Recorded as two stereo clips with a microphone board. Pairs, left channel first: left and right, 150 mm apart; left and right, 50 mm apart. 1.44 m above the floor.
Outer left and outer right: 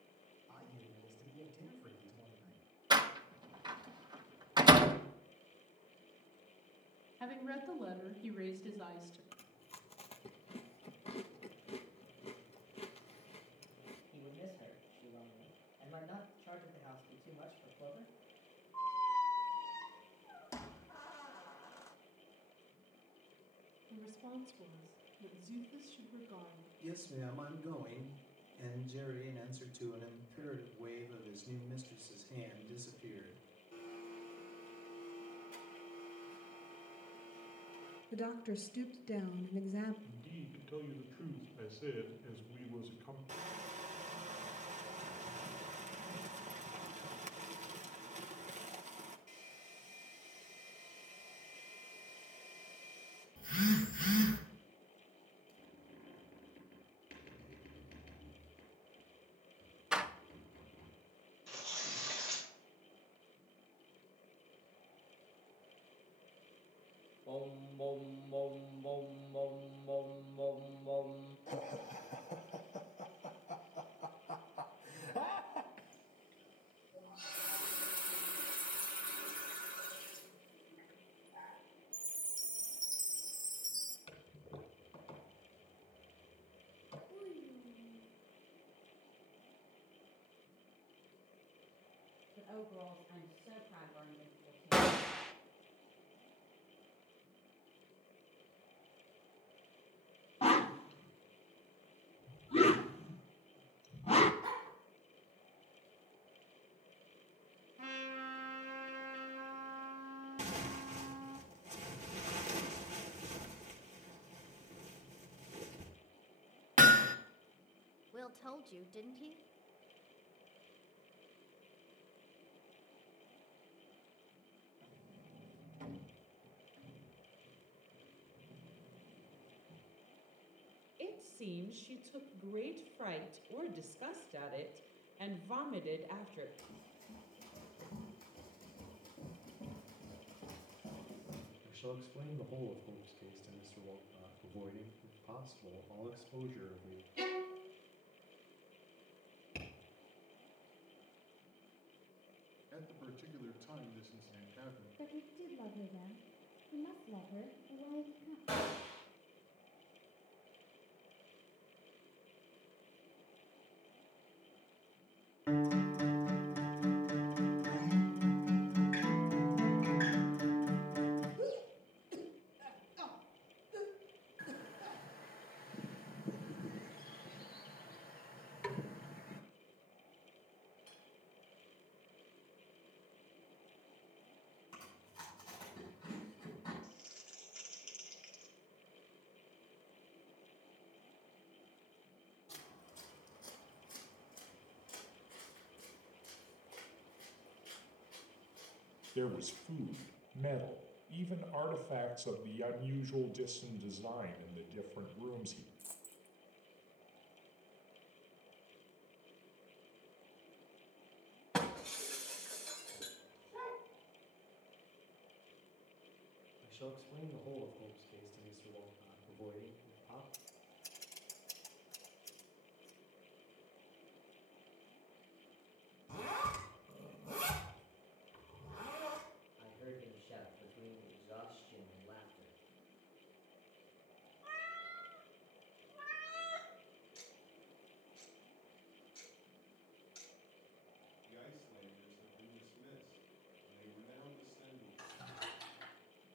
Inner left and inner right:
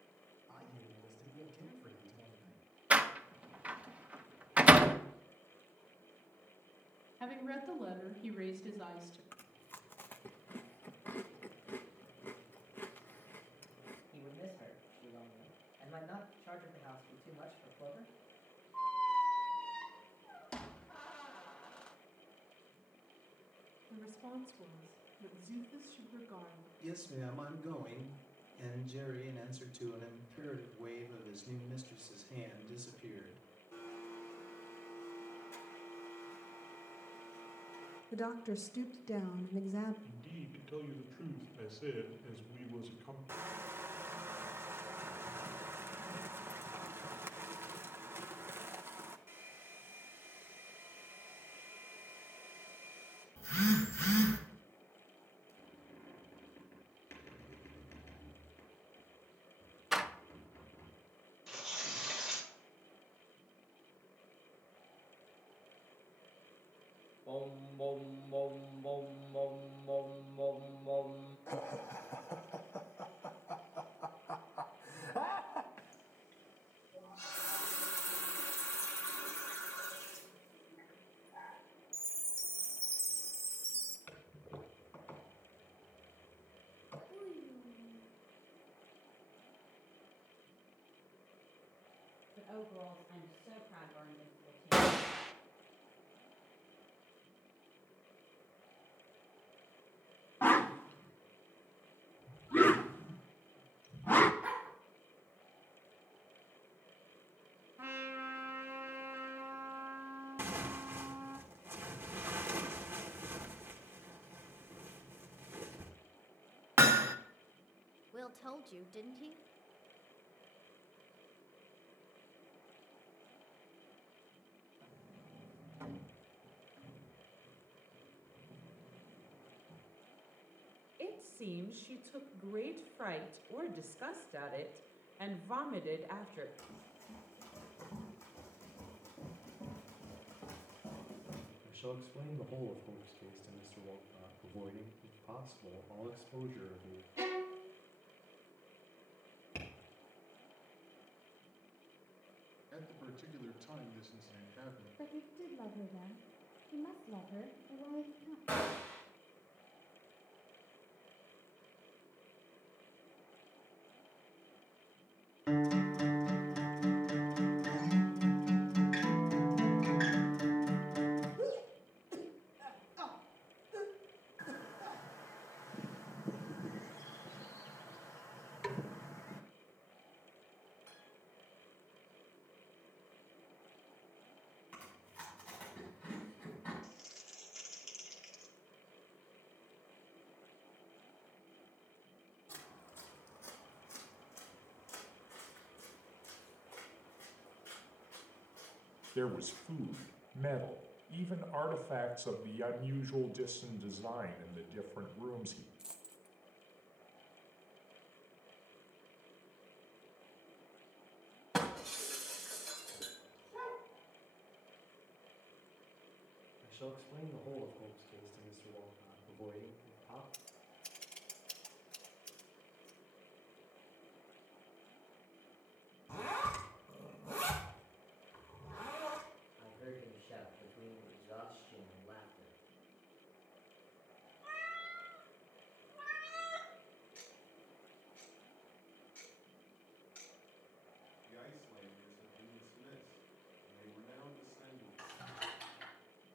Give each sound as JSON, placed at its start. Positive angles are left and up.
{"t": 0.5, "sound": "a man speaking", "side_deg": 5, "distance_m": 6.0}
{"t": 2.9, "sound": "a door slam", "side_deg": -30, "distance_m": 0.7}
{"t": 7.2, "sound": "a woman speaking", "side_deg": 0, "distance_m": 2.5}
{"t": 9.3, "sound": "chewing", "side_deg": 45, "distance_m": 0.6}
{"t": 14.1, "sound": "a man speaking", "side_deg": 55, "distance_m": 6.5}
{"t": 18.7, "sound": "a squeak", "side_deg": 20, "distance_m": 0.5}
{"t": 23.9, "sound": "a woman speaking", "side_deg": -50, "distance_m": 1.7}
{"t": 26.8, "sound": "a man speaking", "side_deg": -15, "distance_m": 3.0}
{"t": 33.7, "sound": "a blender", "side_deg": 65, "distance_m": 2.0}
{"t": 38.1, "sound": "a woman speaking", "side_deg": 80, "distance_m": 0.9}
{"t": 40.0, "sound": "a man speaking", "side_deg": 10, "distance_m": 2.5}
{"t": 43.3, "sound": "crushing", "side_deg": -50, "distance_m": 0.7}
{"t": 49.3, "sound": "a hair dryer", "side_deg": -50, "distance_m": 2.0}
{"t": 53.4, "sound": "a phone buzzing", "side_deg": 65, "distance_m": 1.6}
{"t": 55.5, "sound": "a squeak", "side_deg": 75, "distance_m": 4.5}
{"t": 59.9, "sound": "a door slam", "side_deg": -5, "distance_m": 0.5}
{"t": 61.5, "sound": "tearing paper", "side_deg": 5, "distance_m": 6.0}
{"t": 67.3, "sound": "singing", "side_deg": 40, "distance_m": 1.4}
{"t": 71.5, "sound": "laughter", "side_deg": 55, "distance_m": 1.0}
{"t": 75.8, "sound": "a running tap", "side_deg": 65, "distance_m": 1.4}
{"t": 81.9, "sound": "a chime", "side_deg": -60, "distance_m": 1.0}
{"t": 84.1, "sound": "a toilet flushing", "side_deg": 45, "distance_m": 2.5}
{"t": 87.1, "sound": "a child speaking", "side_deg": 60, "distance_m": 1.4}
{"t": 92.3, "sound": "a woman speaking", "side_deg": 25, "distance_m": 5.0}
{"t": 94.7, "sound": "a gunshot", "side_deg": 5, "distance_m": 0.9}
{"t": 100.4, "sound": "a whoosh", "side_deg": 40, "distance_m": 0.6}
{"t": 104.4, "sound": "a dog barking", "side_deg": -25, "distance_m": 3.0}
{"t": 107.8, "sound": "a trumpet", "side_deg": -55, "distance_m": 1.4}
{"t": 110.4, "sound": "tearing paper", "side_deg": -50, "distance_m": 1.1}
{"t": 116.8, "sound": "hammering", "side_deg": -60, "distance_m": 0.7}
{"t": 118.1, "sound": "a woman speaking", "side_deg": 5, "distance_m": 0.5}
{"t": 124.8, "sound": "a sliding door", "side_deg": -60, "distance_m": 1.0}
{"t": 131.0, "sound": "a woman speaking", "side_deg": -50, "distance_m": 1.1}
{"t": 136.6, "sound": "running footsteps", "side_deg": 65, "distance_m": 5.0}
{"t": 141.6, "sound": "a man speaking", "side_deg": -35, "distance_m": 1.6}
{"t": 147.2, "sound": "a violin", "side_deg": -75, "distance_m": 1.7}
{"t": 149.6, "sound": "tapping", "side_deg": 80, "distance_m": 2.5}
{"t": 152.7, "sound": "a man speaking", "side_deg": -15, "distance_m": 2.0}
{"t": 155.0, "sound": "a woman speaking", "side_deg": 45, "distance_m": 0.9}
{"t": 158.5, "sound": "a gunshot", "side_deg": 45, "distance_m": 4.5}
{"t": 165.5, "sound": "a guitar", "side_deg": 15, "distance_m": 2.5}
{"t": 171.4, "sound": "a shout", "side_deg": -75, "distance_m": 1.9}
{"t": 174.4, "sound": "a bird", "side_deg": 80, "distance_m": 1.0}
{"t": 178.6, "sound": "a snare drum", "side_deg": 10, "distance_m": 1.0}
{"t": 180.9, "sound": "a guitar", "side_deg": 75, "distance_m": 5.5}
{"t": 184.7, "sound": "chewing", "side_deg": 30, "distance_m": 6.5}
{"t": 186.8, "sound": "crumpling", "side_deg": -5, "distance_m": 1.6}
{"t": 192.5, "sound": "footsteps", "side_deg": 45, "distance_m": 2.0}
{"t": 199.2, "sound": "a man speaking", "side_deg": -55, "distance_m": 1.3}
{"t": 205.8, "sound": "a dropped coin", "side_deg": -15, "distance_m": 0.8}
{"t": 211.5, "sound": "breaking glass", "side_deg": 5, "distance_m": 2.5}
{"t": 216.6, "sound": "a man speaking", "side_deg": 45, "distance_m": 4.5}
{"t": 220.3, "sound": "scissors", "side_deg": 20, "distance_m": 0.8}
{"t": 226.1, "sound": "a zipper", "side_deg": 60, "distance_m": 2.5}
{"t": 229.6, "sound": "a man speaking", "side_deg": 40, "distance_m": 5.5}
{"t": 234.4, "sound": "a cat meowing", "side_deg": -10, "distance_m": 2.5}
{"t": 237.2, "sound": "ticking", "side_deg": 35, "distance_m": 3.0}
{"t": 241.2, "sound": "a man speaking", "side_deg": 85, "distance_m": 6.0}
{"t": 245.0, "sound": "typing on a keyboard", "side_deg": 25, "distance_m": 5.0}